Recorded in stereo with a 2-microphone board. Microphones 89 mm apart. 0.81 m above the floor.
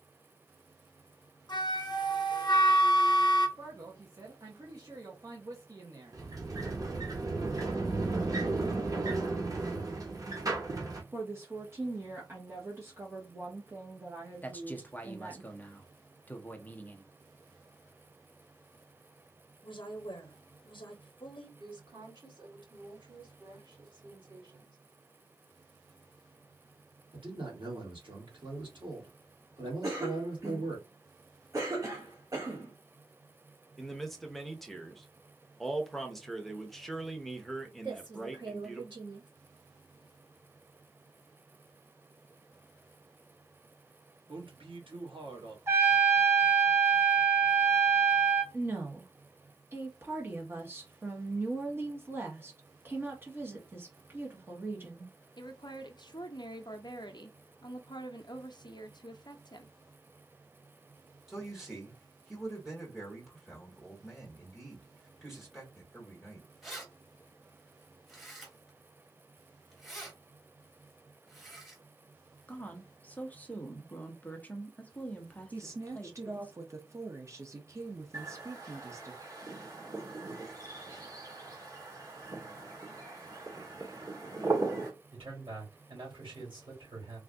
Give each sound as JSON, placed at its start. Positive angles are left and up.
{"t": 1.5, "sound": "a flute", "side_deg": 55, "distance_m": 0.9}
{"t": 3.6, "sound": "a man speaking", "side_deg": -40, "distance_m": 0.9}
{"t": 6.1, "sound": "a sliding door", "side_deg": -40, "distance_m": 0.9}
{"t": 11.1, "sound": "a woman speaking", "side_deg": -30, "distance_m": 1.1}
{"t": 14.4, "sound": "a man speaking", "side_deg": 20, "distance_m": 0.6}
{"t": 19.6, "sound": "a woman speaking", "side_deg": 65, "distance_m": 0.8}
{"t": 21.6, "sound": "a woman speaking", "side_deg": -60, "distance_m": 2.5}
{"t": 27.1, "sound": "a man speaking", "side_deg": -65, "distance_m": 2.0}
{"t": 29.8, "sound": "a cough", "side_deg": -40, "distance_m": 0.7}
{"t": 33.8, "sound": "a man speaking", "side_deg": 5, "distance_m": 0.7}
{"t": 37.8, "sound": "a woman speaking", "side_deg": -60, "distance_m": 1.7}
{"t": 44.3, "sound": "a man speaking", "side_deg": -70, "distance_m": 1.1}
{"t": 45.7, "sound": "a trumpet", "side_deg": -30, "distance_m": 0.7}
{"t": 48.5, "sound": "a woman speaking", "side_deg": -25, "distance_m": 1.1}
{"t": 55.4, "sound": "a woman speaking", "side_deg": 55, "distance_m": 0.6}
{"t": 61.3, "sound": "a man speaking", "side_deg": 0, "distance_m": 1.5}
{"t": 66.6, "sound": "keys jangling", "side_deg": 0, "distance_m": 1.5}
{"t": 72.5, "sound": "a woman speaking", "side_deg": 20, "distance_m": 0.7}
{"t": 75.5, "sound": "a woman speaking", "side_deg": -30, "distance_m": 0.6}
{"t": 78.1, "sound": "a bird", "side_deg": -40, "distance_m": 1.4}
{"t": 85.1, "sound": "a man speaking", "side_deg": -70, "distance_m": 2.5}